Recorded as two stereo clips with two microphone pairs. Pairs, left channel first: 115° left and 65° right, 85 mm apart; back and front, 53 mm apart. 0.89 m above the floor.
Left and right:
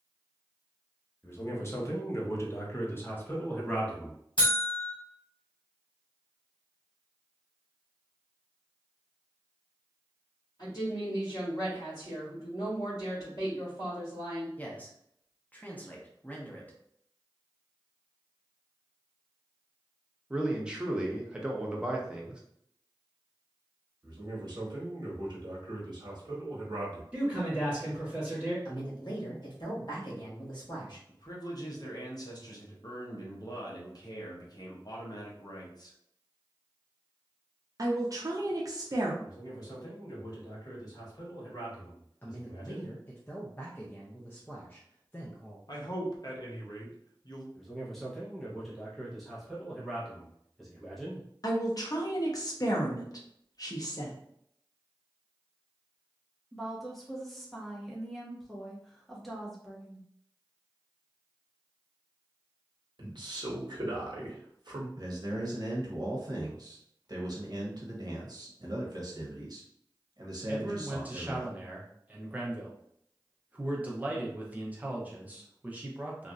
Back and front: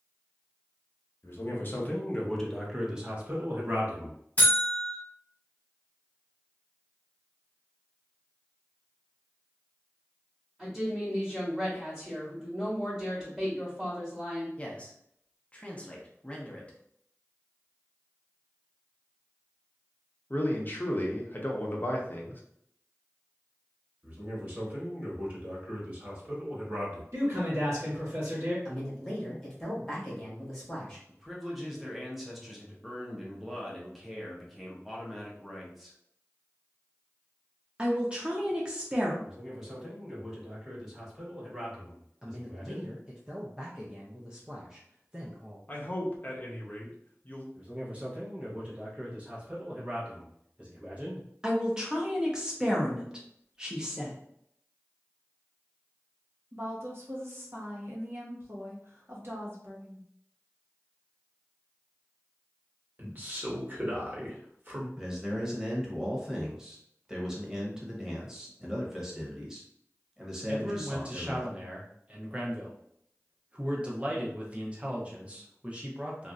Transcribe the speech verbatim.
He was looking for something of which a doctor at this hospital had robbed him. I did mean these young red hats here, who do no more dare to bait your father's lion. Yes. Translate. Render it. Really and truly, I don't want to buy things. He was looking for something of which a doctor at this hospital had robbed him. Do come and ask him, Professor Dick. A minute later, it fell back again with a splash. The privileges their ancestors had earned in blood and care became automatic rights. I will try an experiment. He was looking for something of which a doctor at this hospital had robbed him. A minute later, it fell back again with a splash. Then all... I hope, at any rate, you'll... He was looking for something of which a doctor at this hospital had robbed him. Does he imagine? I will try an experiment, she said. Baldos was a spy in the employ of Dawsbergen. And so could I. From as there is an end to all things, there was an end to the dance and other festivities. And the savages went to Challoner and Granville, who were delighted with the intelligence which he brought them.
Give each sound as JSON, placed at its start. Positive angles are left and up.
{"t": 1.2, "sound": "a man speaking", "azimuth_deg": 165, "distance_m": 0.9}
{"t": 4.4, "sound": "a buzzer", "azimuth_deg": 115, "distance_m": 1.1}
{"t": 10.6, "sound": "a woman speaking", "azimuth_deg": 80, "distance_m": 1.9}
{"t": 14.6, "sound": "a man speaking", "azimuth_deg": 155, "distance_m": 0.7}
{"t": 20.3, "sound": "a man speaking", "azimuth_deg": -140, "distance_m": 0.6}
{"t": 24.0, "sound": "a man speaking", "azimuth_deg": -50, "distance_m": 1.2}
{"t": 27.1, "sound": "a man speaking", "azimuth_deg": 10, "distance_m": 1.4}
{"t": 28.6, "sound": "a man speaking", "azimuth_deg": 90, "distance_m": 1.6}
{"t": 31.1, "sound": "a man speaking", "azimuth_deg": 85, "distance_m": 0.9}
{"t": 37.8, "sound": "a woman speaking", "azimuth_deg": -60, "distance_m": 0.6}
{"t": 39.2, "sound": "a man speaking", "azimuth_deg": 75, "distance_m": 1.4}
{"t": 42.2, "sound": "a man speaking", "azimuth_deg": 55, "distance_m": 0.5}
{"t": 45.7, "sound": "a man speaking", "azimuth_deg": 130, "distance_m": 0.8}
{"t": 47.5, "sound": "a man speaking", "azimuth_deg": 20, "distance_m": 0.8}
{"t": 51.4, "sound": "a woman speaking", "azimuth_deg": 70, "distance_m": 0.8}
{"t": 56.5, "sound": "a woman speaking", "azimuth_deg": 25, "distance_m": 1.0}
{"t": 63.0, "sound": "a man speaking", "azimuth_deg": -45, "distance_m": 1.0}
{"t": 65.0, "sound": "a man speaking", "azimuth_deg": -75, "distance_m": 0.9}
{"t": 70.5, "sound": "a man speaking", "azimuth_deg": -25, "distance_m": 0.7}